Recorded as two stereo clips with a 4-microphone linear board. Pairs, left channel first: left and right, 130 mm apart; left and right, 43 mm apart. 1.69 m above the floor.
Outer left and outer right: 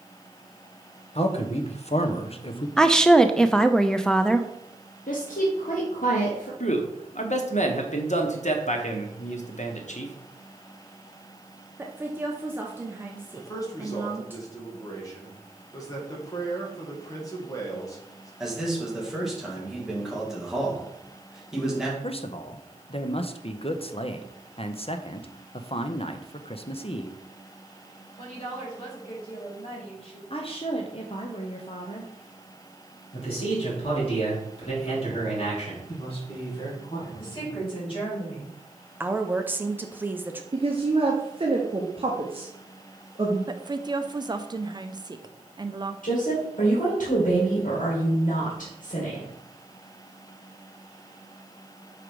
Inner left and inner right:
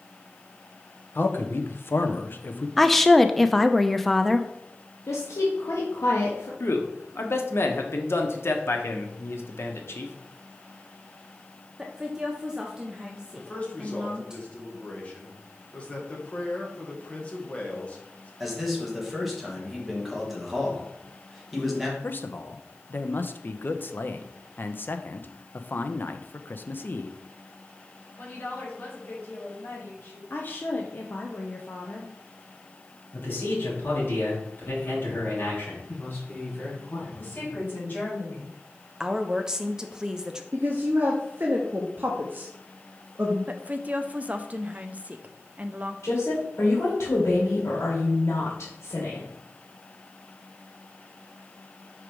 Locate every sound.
1.1 s a man speaking: 50° left (ahead or behind), 1.0 m; by 2.7 s 40° left (ahead or behind), 0.6 m
2.8 s a woman speaking: 5° left (ahead or behind), 0.6 m
5.1 s a woman speaking: 85° left, 1.2 m
6.6 s a man speaking: 60° left (ahead or behind), 1.1 m
11.8 s a woman speaking: 15° right (ahead or behind), 0.8 m
13.3 s a man speaking: 25° left (ahead or behind), 1.8 m
18.4 s a man speaking: 5° right (ahead or behind), 2.5 m
22.0 s a man speaking: 45° left (ahead or behind), 0.6 m
28.2 s a woman speaking: 45° left (ahead or behind), 3.5 m
30.3 s a woman speaking: 45° left (ahead or behind), 0.8 m
33.1 s a man speaking: 45° left (ahead or behind), 3 m
35.9 s a man speaking: 45° left (ahead or behind), 2.5 m
37.2 s a woman speaking: 40° left (ahead or behind), 3.5 m
39.0 s a woman speaking: 15° right (ahead or behind), 0.8 m
40.5 s a woman speaking: 45° right (ahead or behind), 0.9 m
43.5 s a woman speaking: 30° right (ahead or behind), 0.6 m
46.0 s a woman speaking: 85° left, 2 m